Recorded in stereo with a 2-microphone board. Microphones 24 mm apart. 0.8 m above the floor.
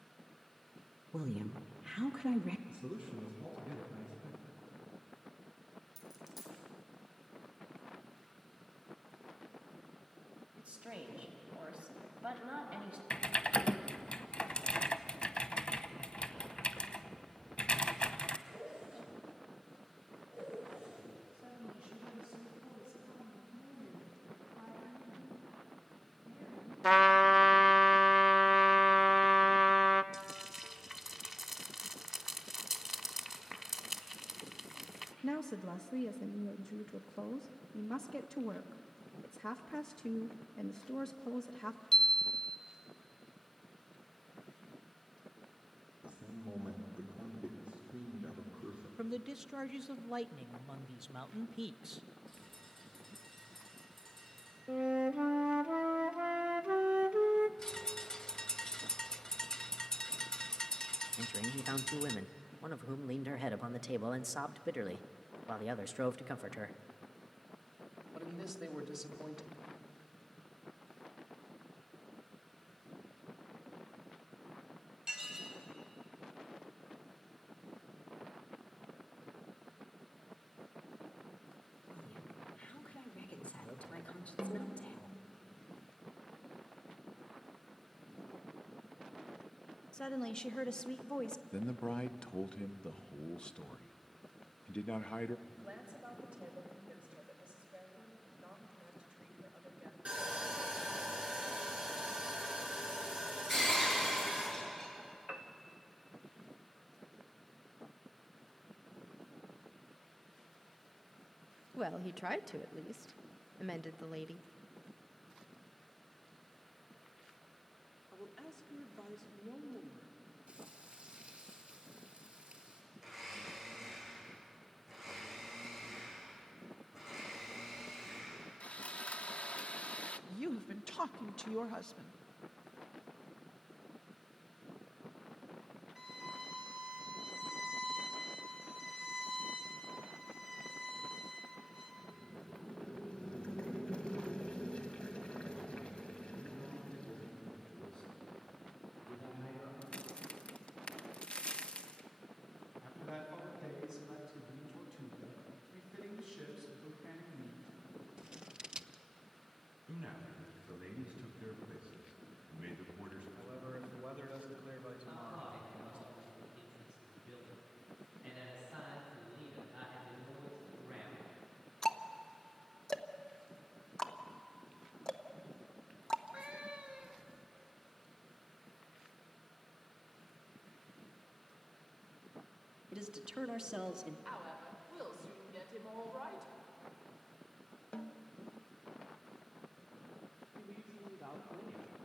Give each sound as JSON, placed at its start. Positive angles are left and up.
{"t": 1.1, "sound": "a woman speaking", "side_deg": -30, "distance_m": 0.8}
{"t": 2.7, "sound": "a man speaking", "side_deg": -60, "distance_m": 7.5}
{"t": 6.0, "sound": "a dropped coin", "side_deg": -15, "distance_m": 4.0}
{"t": 10.6, "sound": "a woman speaking", "side_deg": -70, "distance_m": 4.5}
{"t": 13.1, "sound": "typing on a keyboard", "side_deg": 50, "distance_m": 0.9}
{"t": 18.5, "sound": "a zipper", "side_deg": -45, "distance_m": 4.5}
{"t": 21.3, "sound": "a woman speaking", "side_deg": -60, "distance_m": 5.5}
{"t": 26.8, "sound": "a trumpet", "side_deg": -10, "distance_m": 0.6}
{"t": 30.1, "sound": "frying", "side_deg": -15, "distance_m": 1.6}
{"t": 35.2, "sound": "a woman speaking", "side_deg": 25, "distance_m": 0.7}
{"t": 41.9, "sound": "a chime", "side_deg": 25, "distance_m": 0.5}
{"t": 46.0, "sound": "a man speaking", "side_deg": -70, "distance_m": 2.5}
{"t": 49.0, "sound": "a man speaking", "side_deg": -20, "distance_m": 0.6}
{"t": 52.2, "sound": "a bird", "side_deg": 0, "distance_m": 5.5}
{"t": 54.7, "sound": "a flute", "side_deg": -50, "distance_m": 0.6}
{"t": 57.6, "sound": "a bird", "side_deg": 25, "distance_m": 0.6}
{"t": 61.2, "sound": "a man speaking", "side_deg": -10, "distance_m": 0.7}
{"t": 68.1, "sound": "a man speaking", "side_deg": -15, "distance_m": 2.0}
{"t": 75.1, "sound": "dishes clattering", "side_deg": -35, "distance_m": 3.0}
{"t": 81.9, "sound": "a woman speaking", "side_deg": 70, "distance_m": 2.0}
{"t": 84.4, "sound": "a snare drum", "side_deg": -35, "distance_m": 1.6}
{"t": 89.9, "sound": "a woman speaking", "side_deg": 35, "distance_m": 0.9}
{"t": 91.5, "sound": "a man speaking", "side_deg": 40, "distance_m": 0.8}
{"t": 95.5, "sound": "a woman speaking", "side_deg": -65, "distance_m": 5.0}
{"t": 100.0, "sound": "sawing", "side_deg": -65, "distance_m": 8.0}
{"t": 103.5, "sound": "breaking glass", "side_deg": 5, "distance_m": 8.5}
{"t": 105.3, "sound": "a piano", "side_deg": -45, "distance_m": 1.4}
{"t": 111.8, "sound": "a woman speaking", "side_deg": 0, "distance_m": 0.5}
{"t": 118.1, "sound": "a woman speaking", "side_deg": 15, "distance_m": 1.9}
{"t": 120.5, "sound": "frying", "side_deg": -60, "distance_m": 5.5}
{"t": 123.0, "sound": "a blender", "side_deg": -20, "distance_m": 8.5}
{"t": 128.6, "sound": "sawing", "side_deg": 65, "distance_m": 0.5}
{"t": 130.3, "sound": "a woman speaking", "side_deg": 30, "distance_m": 0.6}
{"t": 135.9, "sound": "a violin", "side_deg": -30, "distance_m": 4.5}
{"t": 142.0, "sound": "boiling", "side_deg": 45, "distance_m": 2.5}
{"t": 146.3, "sound": "a man speaking", "side_deg": 25, "distance_m": 9.5}
{"t": 149.8, "sound": "a crack", "side_deg": 55, "distance_m": 1.1}
{"t": 152.8, "sound": "a man speaking", "side_deg": -25, "distance_m": 5.5}
{"t": 158.2, "sound": "scissors", "side_deg": -30, "distance_m": 0.7}
{"t": 159.9, "sound": "a man speaking", "side_deg": -65, "distance_m": 4.5}
{"t": 163.3, "sound": "a man speaking", "side_deg": -80, "distance_m": 4.5}
{"t": 165.1, "sound": "a man speaking", "side_deg": -45, "distance_m": 6.5}
{"t": 171.8, "sound": "ticking", "side_deg": 25, "distance_m": 1.0}
{"t": 176.3, "sound": "a cat meowing", "side_deg": -60, "distance_m": 1.8}
{"t": 182.9, "sound": "a man speaking", "side_deg": -30, "distance_m": 1.5}
{"t": 184.2, "sound": "a woman speaking", "side_deg": -15, "distance_m": 2.5}
{"t": 187.9, "sound": "a snare drum", "side_deg": 55, "distance_m": 1.1}
{"t": 190.6, "sound": "a woman speaking", "side_deg": -35, "distance_m": 2.0}